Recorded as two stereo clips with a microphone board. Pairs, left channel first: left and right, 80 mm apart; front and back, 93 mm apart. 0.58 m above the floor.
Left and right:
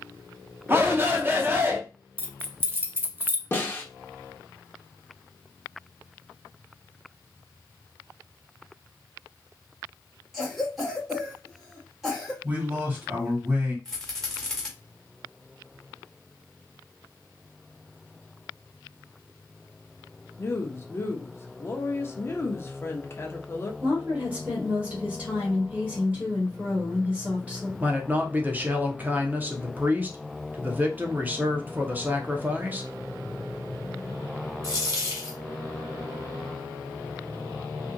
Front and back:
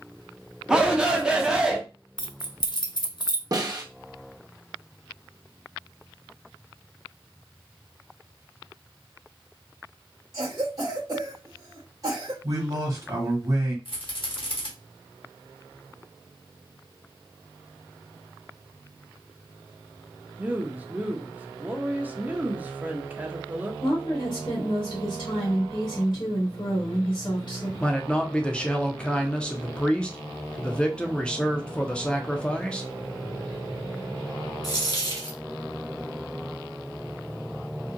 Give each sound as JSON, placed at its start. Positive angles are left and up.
{"t": 0.7, "sound": "a shout", "azimuth_deg": -105, "distance_m": 0.7}
{"t": 2.2, "sound": "keys jangling", "azimuth_deg": -30, "distance_m": 0.6}
{"t": 3.5, "sound": "a snare drum", "azimuth_deg": 145, "distance_m": 0.9}
{"t": 10.3, "sound": "a cough", "azimuth_deg": -175, "distance_m": 0.8}
{"t": 12.4, "sound": "a man speaking", "azimuth_deg": -145, "distance_m": 1.7}
{"t": 13.8, "sound": "a rattle", "azimuth_deg": 10, "distance_m": 1.2}
{"t": 20.4, "sound": "a woman speaking", "azimuth_deg": 120, "distance_m": 0.7}
{"t": 23.8, "sound": "a woman speaking", "azimuth_deg": -25, "distance_m": 1.4}
{"t": 27.8, "sound": "a man speaking", "azimuth_deg": -65, "distance_m": 0.6}
{"t": 34.6, "sound": "a dropped coin", "azimuth_deg": -45, "distance_m": 1.4}